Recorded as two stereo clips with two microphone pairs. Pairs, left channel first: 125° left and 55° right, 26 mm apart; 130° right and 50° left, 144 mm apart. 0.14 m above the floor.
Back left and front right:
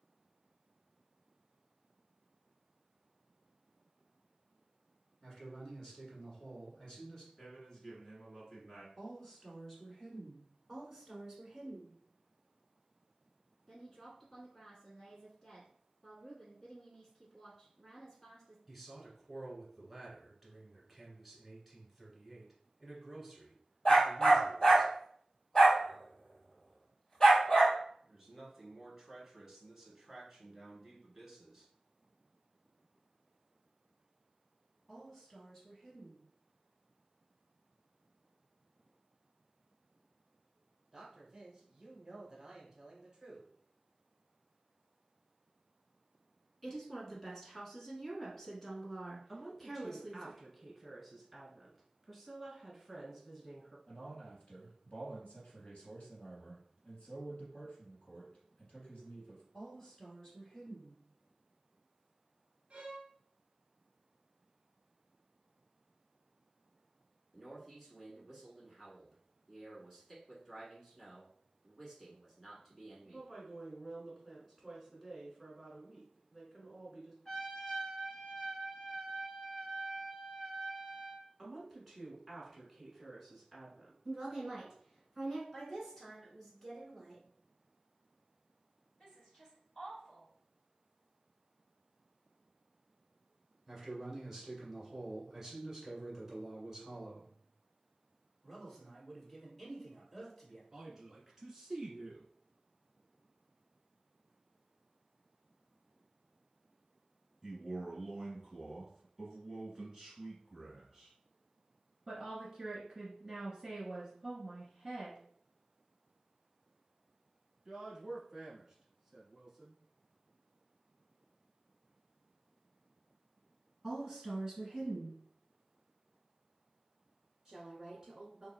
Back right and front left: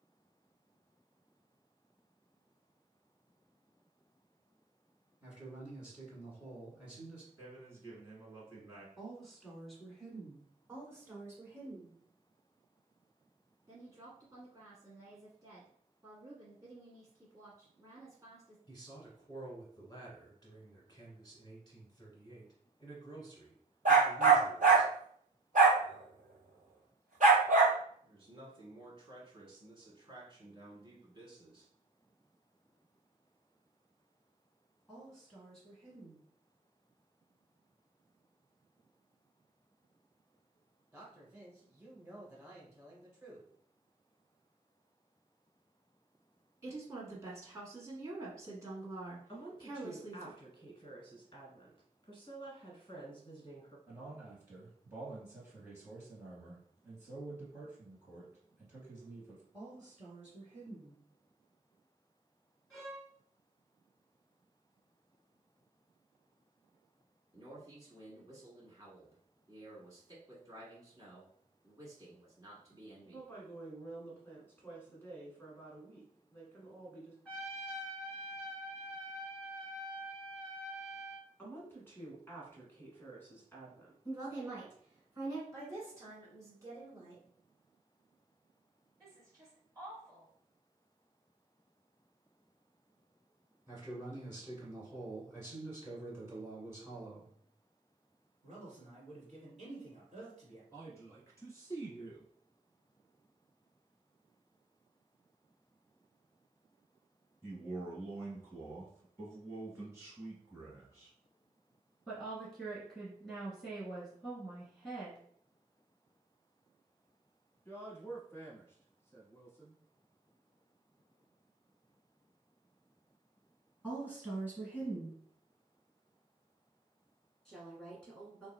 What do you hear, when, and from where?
5.2 s a man speaking: 120° left, 1.4 m
7.4 s a man speaking: 100° left, 1.5 m
9.0 s a woman speaking: 140° left, 1.1 m
10.7 s a woman speaking: 5° left, 1.2 m
13.7 s a woman speaking: 75° left, 1.1 m
18.7 s a man speaking: 150° right, 1.2 m
23.9 s a dog barking: 65° left, 1.6 m
28.0 s a man speaking: 20° left, 1.3 m
34.9 s a woman speaking: 145° left, 1.7 m
40.9 s a man speaking: 10° right, 1.2 m
46.6 s a woman speaking: 75° left, 1.1 m
49.3 s a woman speaking: 150° right, 1.3 m
53.9 s a man speaking: 115° left, 1.9 m
59.5 s a woman speaking: 55° left, 2.0 m
62.7 s a violin: 45° right, 1.0 m
67.3 s a man speaking: 70° left, 1.2 m
73.0 s a woman speaking: 165° right, 1.2 m
77.2 s a trumpet: 155° left, 1.5 m
81.4 s a woman speaking: 160° right, 1.1 m
84.0 s a woman speaking: straight ahead, 1.7 m
85.5 s a woman speaking: 55° left, 1.5 m
89.0 s a woman speaking: 105° left, 1.9 m
93.7 s a man speaking: 15° left, 1.4 m
98.4 s a man speaking: 60° left, 1.6 m
100.7 s a man speaking: 105° right, 1.2 m
107.4 s a man speaking: 5° left, 1.8 m
112.1 s a woman speaking: 40° right, 1.8 m
117.7 s a man speaking: 105° right, 1.0 m
123.8 s a woman speaking: 20° right, 1.8 m
127.5 s a woman speaking: 50° right, 1.5 m